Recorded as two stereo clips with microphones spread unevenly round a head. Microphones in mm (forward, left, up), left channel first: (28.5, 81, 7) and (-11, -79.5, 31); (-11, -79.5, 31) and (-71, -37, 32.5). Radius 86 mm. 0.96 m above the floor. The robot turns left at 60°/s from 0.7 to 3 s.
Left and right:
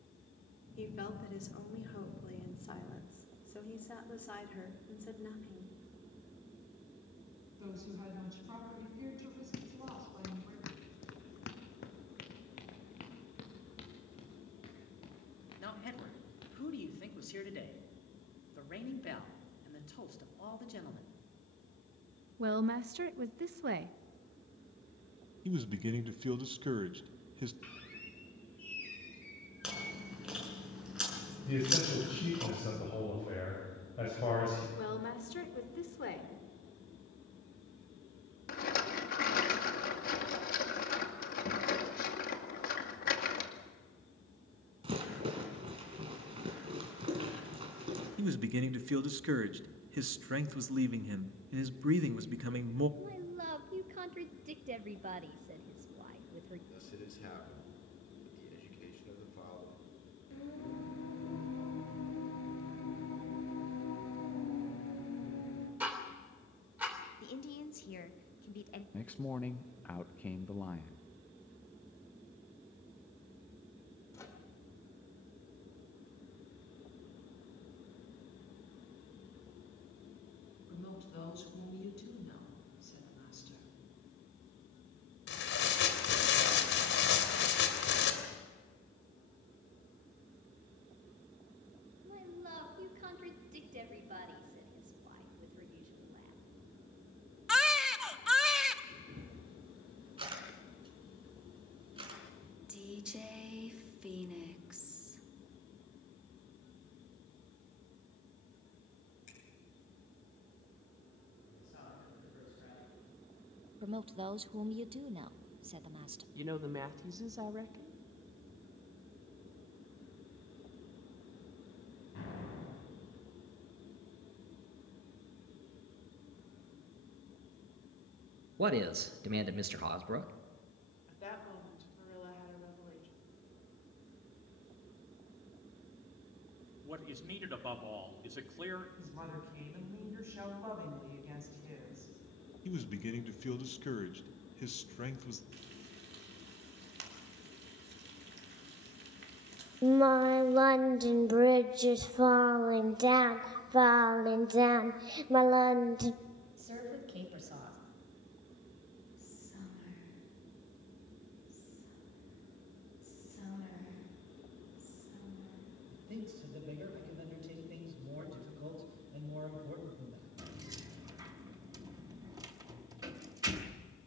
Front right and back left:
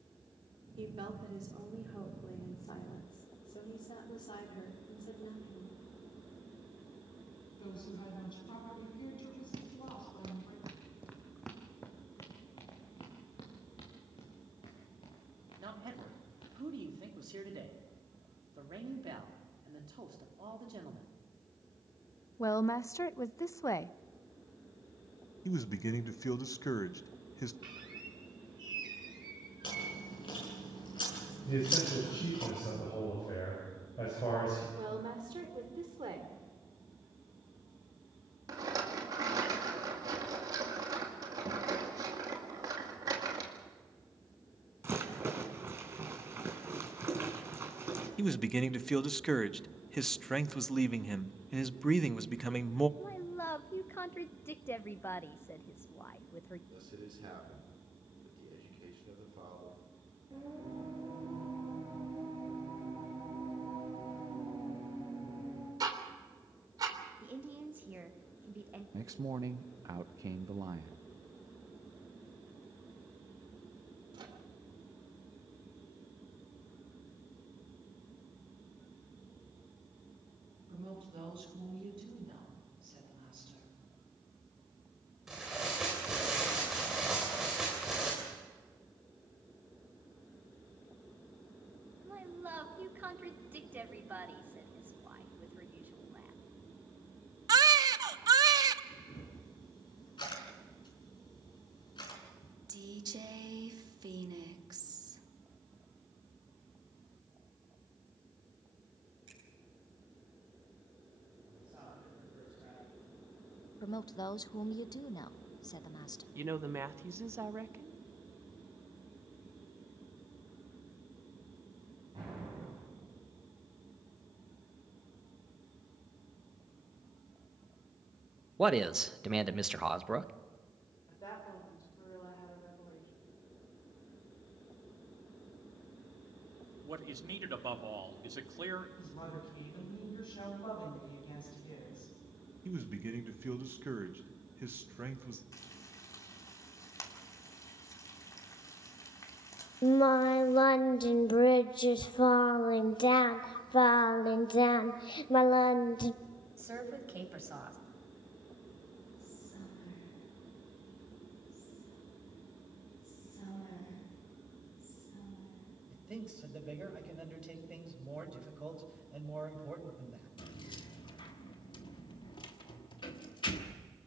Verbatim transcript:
He felt that his only hope lay in silence, so he sat beside her and said nothing. Those who had much property feared to risk its loss by embracing. Now, Edward, who do you think was here today? The reigning belle, and the toast of all the gentlemen. Well, master, it was this way. He was beginning to feel discouraged. His the essential cheapness of the whole affair, as far as he... Well, master, it was this way. He was beginning to feel discouraged. His strength was leaving him, and his breathing was becoming more... My love, you contradict everybody, said his wife with her... Thus it has happened with the education of the father. The Indians here can beat any... Next morning, out came the lion. Promote those whom you do know, said the master. My love, you contradict everybody, said his wife with her usual laugh. D J Phoenix. Promote those whom you do know, said the master. You know the Matthewses, I reckon? What is? Demanded Mister Hosbrook. At that moment, Marilla had a revelation. What is needed above all is a clear... His mother came and leaned her shell lovingly against his. He was beginning to feel discouraged. His strength was... My London Bridge is falling down, falling down. My London... Served with caper sauce. Summer. Summer. Summer. Methinks, said the beggar, I can undertake things more difficult and more important than that.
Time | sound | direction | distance
0.8 | a woman speaking | 130° left | 2.5 m
7.6 | a woman speaking | 35° right | 8 m
9.5 | running footsteps | 120° left | 2 m
15.6 | a man speaking | 105° left | 2 m
22.4 | a woman speaking | 80° right | 0.5 m
25.4 | a man speaking | 45° right | 0.8 m
27.6 | a squeak | 160° left | 6.5 m
29.6 | chewing | 20° right | 7 m
31.4 | a man speaking | 15° left | 6 m
34.8 | a woman speaking | 100° left | 2.5 m
38.5 | a rattle | 100° left | 2 m
44.8 | a rattle | 160° right | 3 m
48.2 | a man speaking | 120° right | 1.0 m
53.0 | a woman speaking | 75° right | 0.5 m
56.7 | a man speaking | 115° left | 3.5 m
60.3 | singing | 75° left | 4.5 m
65.8 | ticking | 175° left | 3 m
67.2 | a woman speaking | 75° left | 1.4 m
68.9 | a man speaking | 145° left | 0.6 m
74.1 | a microwave | 150° left | 2.5 m
80.7 | a woman speaking | 105° left | 9 m
85.3 | tearing paper | 60° left | 3.5 m
92.0 | a woman speaking | 150° right | 3 m
97.5 | a baby crying | 170° left | 0.7 m
98.9 | a camera shutter | 45° right | 4 m
102.7 | a woman speaking | 170° left | 1.6 m
109.3 | a finger snap | 120° left | 10 m
111.4 | a man speaking | 65° left | 8.5 m
113.8 | a woman speaking | 45° right | 0.7 m
116.3 | a woman speaking | 175° right | 1.0 m
122.2 | an explosion | 90° left | 9 m
128.6 | a man speaking | 135° right | 1.0 m
131.1 | a woman speaking | 25° left | 4 m
136.8 | a man speaking | straight behind | 1.6 m
139.0 | a woman speaking | 30° right | 7 m
142.7 | a man speaking | 90° left | 1.2 m
145.5 | frying | 75° right | 3 m
149.8 | singing | 40° right | 0.6 m
156.6 | a woman speaking | 160° right | 5.5 m
159.2 | whispering | 25° left | 9 m
165.9 | a man speaking | 145° right | 6.5 m
170.4 | keys jangling | 35° right | 1.4 m